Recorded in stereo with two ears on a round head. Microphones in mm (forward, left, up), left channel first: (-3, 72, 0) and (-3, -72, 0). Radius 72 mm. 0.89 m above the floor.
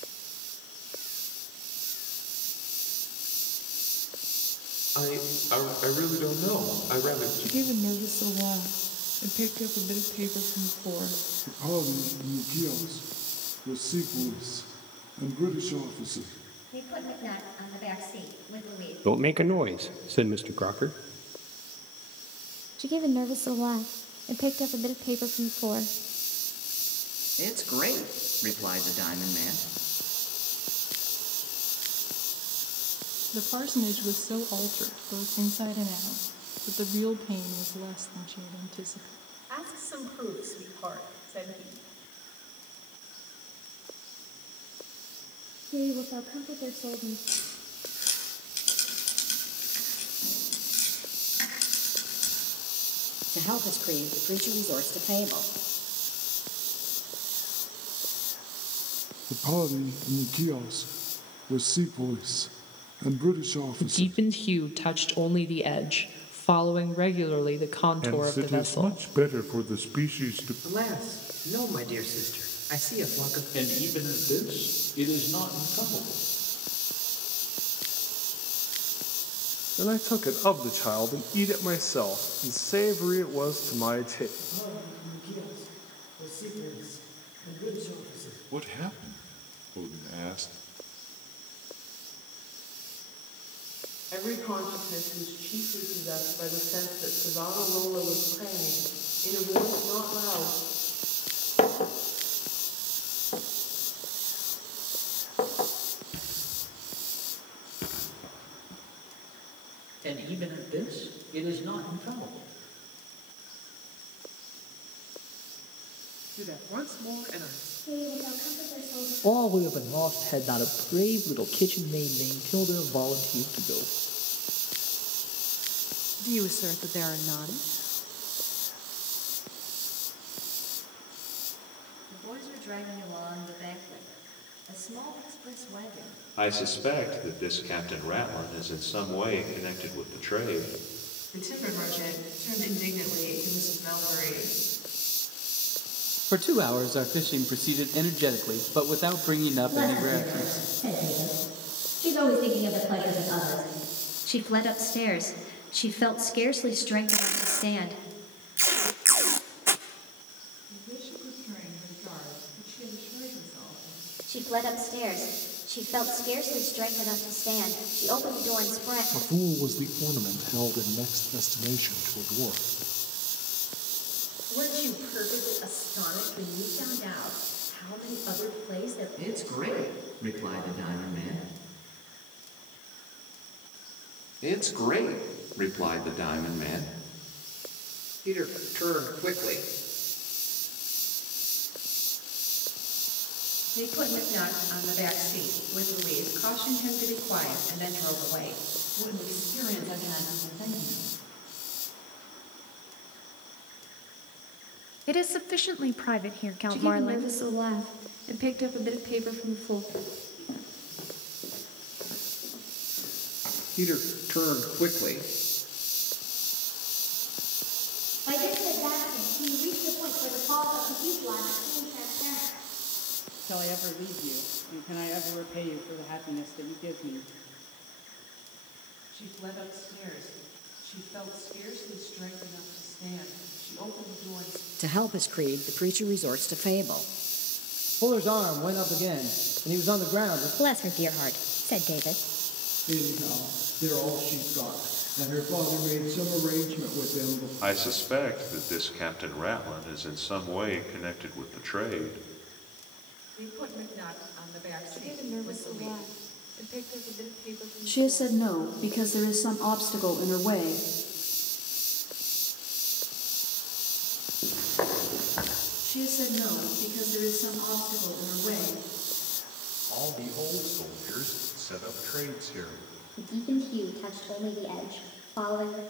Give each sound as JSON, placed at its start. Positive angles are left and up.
{"t": 5.0, "sound": "a man speaking", "side_deg": 60, "distance_m": 3.0}
{"t": 7.4, "sound": "a woman speaking", "side_deg": -45, "distance_m": 1.3}
{"t": 11.5, "sound": "a man speaking", "side_deg": -25, "distance_m": 1.6}
{"t": 16.7, "sound": "a woman speaking", "side_deg": 70, "distance_m": 3.5}
{"t": 19.1, "sound": "a man speaking", "side_deg": -40, "distance_m": 0.5}
{"t": 22.8, "sound": "a woman speaking", "side_deg": -25, "distance_m": 0.5}
{"t": 27.4, "sound": "a man speaking", "side_deg": -60, "distance_m": 1.6}
{"t": 33.3, "sound": "a woman speaking", "side_deg": -30, "distance_m": 1.1}
{"t": 39.5, "sound": "a woman speaking", "side_deg": -15, "distance_m": 3.5}
{"t": 45.7, "sound": "a woman speaking", "side_deg": -40, "distance_m": 1.4}
{"t": 47.3, "sound": "tapping", "side_deg": 45, "distance_m": 4.0}
{"t": 53.3, "sound": "a woman speaking", "side_deg": -45, "distance_m": 1.4}
{"t": 59.3, "sound": "a man speaking", "side_deg": -25, "distance_m": 0.6}
{"t": 63.8, "sound": "a woman speaking", "side_deg": 40, "distance_m": 0.7}
{"t": 68.0, "sound": "a man speaking", "side_deg": -15, "distance_m": 0.7}
{"t": 70.6, "sound": "a man speaking", "side_deg": -80, "distance_m": 2.5}
{"t": 73.5, "sound": "a man speaking", "side_deg": 40, "distance_m": 3.0}
{"t": 79.8, "sound": "a man speaking", "side_deg": 15, "distance_m": 0.8}
{"t": 84.4, "sound": "a man speaking", "side_deg": 70, "distance_m": 4.5}
{"t": 88.5, "sound": "a man speaking", "side_deg": -50, "distance_m": 1.3}
{"t": 94.1, "sound": "a woman speaking", "side_deg": 10, "distance_m": 4.0}
{"t": 99.5, "sound": "a clink", "side_deg": 40, "distance_m": 0.7}
{"t": 106.1, "sound": "a thud", "side_deg": 65, "distance_m": 5.0}
{"t": 110.0, "sound": "a man speaking", "side_deg": -60, "distance_m": 4.0}
{"t": 116.4, "sound": "a woman speaking", "side_deg": -70, "distance_m": 2.0}
{"t": 117.9, "sound": "a woman speaking", "side_deg": 20, "distance_m": 7.0}
{"t": 119.2, "sound": "a man speaking", "side_deg": 35, "distance_m": 0.8}
{"t": 126.2, "sound": "a woman speaking", "side_deg": 15, "distance_m": 0.9}
{"t": 132.1, "sound": "a woman speaking", "side_deg": -55, "distance_m": 6.0}
{"t": 136.4, "sound": "a man speaking", "side_deg": 45, "distance_m": 2.5}
{"t": 141.3, "sound": "a woman speaking", "side_deg": 85, "distance_m": 6.5}
{"t": 146.3, "sound": "a man speaking", "side_deg": -30, "distance_m": 1.0}
{"t": 149.7, "sound": "a woman speaking", "side_deg": -35, "distance_m": 8.0}
{"t": 154.3, "sound": "a woman speaking", "side_deg": 60, "distance_m": 1.8}
{"t": 157.1, "sound": "tape being pulled", "side_deg": -15, "distance_m": 0.5}
{"t": 160.7, "sound": "a woman speaking", "side_deg": 5, "distance_m": 8.5}
{"t": 164.3, "sound": "a woman speaking", "side_deg": -20, "distance_m": 3.5}
{"t": 169.1, "sound": "a man speaking", "side_deg": -25, "distance_m": 1.1}
{"t": 174.5, "sound": "a woman speaking", "side_deg": 60, "distance_m": 4.5}
{"t": 179.2, "sound": "a man speaking", "side_deg": -45, "distance_m": 9.5}
{"t": 184.4, "sound": "a man speaking", "side_deg": 45, "distance_m": 2.5}
{"t": 188.2, "sound": "a man speaking", "side_deg": -55, "distance_m": 3.0}
{"t": 193.8, "sound": "a woman speaking", "side_deg": 75, "distance_m": 5.0}
{"t": 199.0, "sound": "a woman speaking", "side_deg": 40, "distance_m": 7.5}
{"t": 205.1, "sound": "a woman speaking", "side_deg": 55, "distance_m": 0.7}
{"t": 206.7, "sound": "a woman speaking", "side_deg": -70, "distance_m": 1.8}
{"t": 209.9, "sound": "footsteps", "side_deg": 50, "distance_m": 3.0}
{"t": 213.8, "sound": "a man speaking", "side_deg": 50, "distance_m": 1.1}
{"t": 218.3, "sound": "a woman speaking", "side_deg": -35, "distance_m": 6.5}
{"t": 223.5, "sound": "a man speaking", "side_deg": 45, "distance_m": 1.3}
{"t": 229.1, "sound": "a woman speaking", "side_deg": 20, "distance_m": 6.0}
{"t": 234.8, "sound": "a woman speaking", "side_deg": -55, "distance_m": 0.6}
{"t": 238.0, "sound": "a man speaking", "side_deg": -35, "distance_m": 0.9}
{"t": 240.6, "sound": "a woman speaking", "side_deg": 40, "distance_m": 0.6}
{"t": 242.9, "sound": "a woman speaking", "side_deg": -35, "distance_m": 8.5}
{"t": 247.6, "sound": "a man speaking", "side_deg": -5, "distance_m": 2.0}
{"t": 253.4, "sound": "a woman speaking", "side_deg": -80, "distance_m": 5.0}
{"t": 254.9, "sound": "a woman speaking", "side_deg": 0, "distance_m": 2.5}
{"t": 257.9, "sound": "a woman speaking", "side_deg": 30, "distance_m": 1.5}
{"t": 264.4, "sound": "footsteps", "side_deg": 20, "distance_m": 3.5}
{"t": 265.8, "sound": "a woman speaking", "side_deg": 80, "distance_m": 8.0}
{"t": 269.9, "sound": "a man speaking", "side_deg": -80, "distance_m": 4.0}
{"t": 273.2, "sound": "a woman speaking", "side_deg": 25, "distance_m": 2.0}